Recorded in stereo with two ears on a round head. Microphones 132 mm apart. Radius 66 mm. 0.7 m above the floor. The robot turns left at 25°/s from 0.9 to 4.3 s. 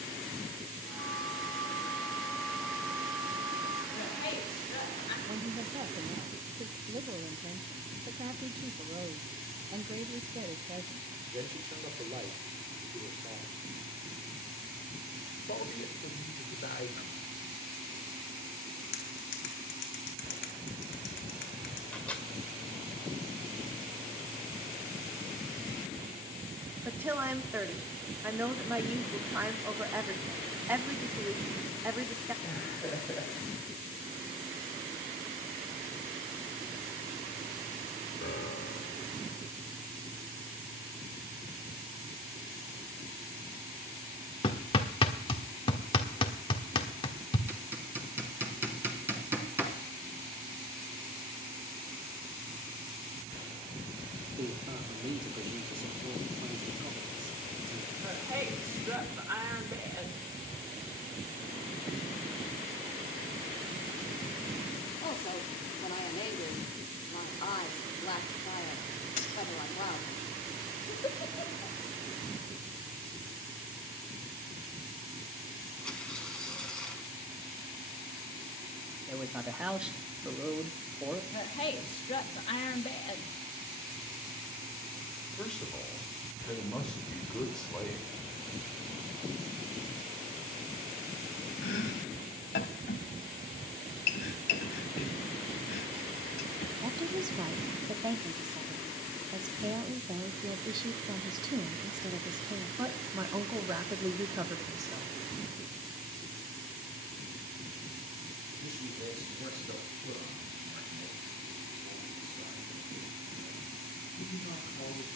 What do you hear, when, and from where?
1.0 s a flute: 45° left, 2.5 m; by 3.8 s 25° right, 2.5 m
3.9 s a woman speaking: 40° left (ahead or behind), 6.5 m; by 5.2 s 30° left (ahead or behind), 6.5 m
5.3 s a woman speaking: 30° right (ahead or behind), 0.7 m
11.3 s a man speaking: 30° right (ahead or behind), 2 m
15.5 s a man speaking: 70° left (ahead or behind), 2.5 m
18.9 s cutlery clinking: 85° left, 4 m
21.9 s a microwave: 10° left (ahead or behind), 1.9 m
26.9 s a woman speaking: 15° right (ahead or behind), 1.2 m
32.4 s laughter: 15° left (ahead or behind), 3.5 m
38.2 s a piano: 80° left, 1.5 m
44.4 s hammering: 35° left (ahead or behind), 1.5 m
47.5 s hammering: 15° right (ahead or behind), 3 m
54.4 s a man speaking: 30° right (ahead or behind), 1.6 m
58.0 s a woman speaking: 20° right (ahead or behind), 3 m
65.0 s a woman speaking: 40° left (ahead or behind), 1.9 m
69.2 s a dropped coin: 60° left (ahead or behind), 1.9 m
70.9 s a giggle: 25° left (ahead or behind), 1.1 m
75.8 s tearing paper: 5° left (ahead or behind), 1.7 m
79.1 s a man speaking: 5° right (ahead or behind), 1.1 m
81.3 s a woman speaking: 35° left (ahead or behind), 1.1 m
85.4 s a man speaking: 5° left (ahead or behind), 2 m
91.6 s chopping: 75° left (ahead or behind), 1.5 m
96.8 s a woman speaking: 25° right (ahead or behind), 1.0 m
102.8 s a woman speaking: 20° right (ahead or behind), 0.9 m
108.6 s a man speaking: 70° right (ahead or behind), 8.5 m
114.2 s a man speaking: 55° left (ahead or behind), 6 m